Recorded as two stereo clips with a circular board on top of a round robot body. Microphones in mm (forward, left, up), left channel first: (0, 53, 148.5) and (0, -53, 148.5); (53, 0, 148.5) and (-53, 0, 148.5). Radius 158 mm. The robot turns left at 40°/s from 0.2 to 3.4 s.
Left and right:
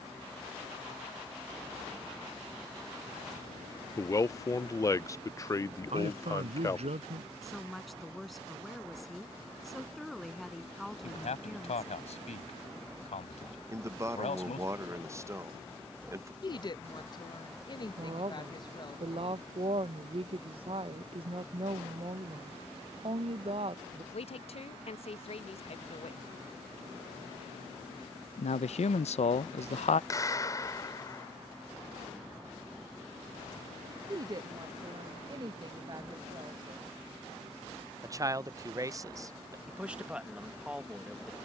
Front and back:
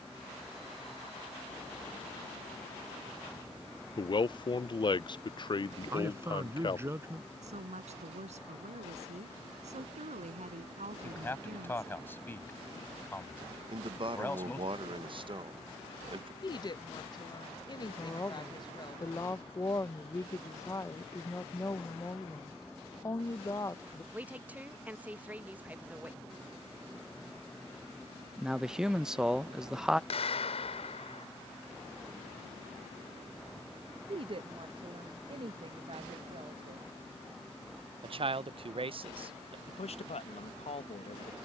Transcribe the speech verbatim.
The well-formed legs betrayed the old-time cowboy. So much the worse for wear was he, so thoroughly had he paltered in have to be taught how to speak, Commandant. In the bottom were water and a stone. And he didn't want to learn anything However, about his realm. The love, war, and wicked desire is not known among them. Only that. We take two and see three newspapers a week. Now the human soul is the heart. He didn't want to learn anything about his relative. A child of two races. He pushed a button on the call board over the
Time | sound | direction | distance
4.0 | a man speaking | 35° left | ?
5.9 | a man speaking | 115° right | ?
7.4 | a woman speaking | straight behind | ?
11.0 | a man speaking | 70° left | ?
13.7 | a man speaking | 150° right | ?
16.4 | a woman speaking | 45° left | ?
18.0 | a woman speaking | 60° right | ?
24.1 | a woman speaking | 105° left | ?
28.4 | a man speaking | 95° left | ?
30.1 | a clap | 30° left | ?
34.1 | a woman speaking | 145° right | ?
38.0 | a man speaking | 150° right | ?
39.7 | a man speaking | 10° right | ?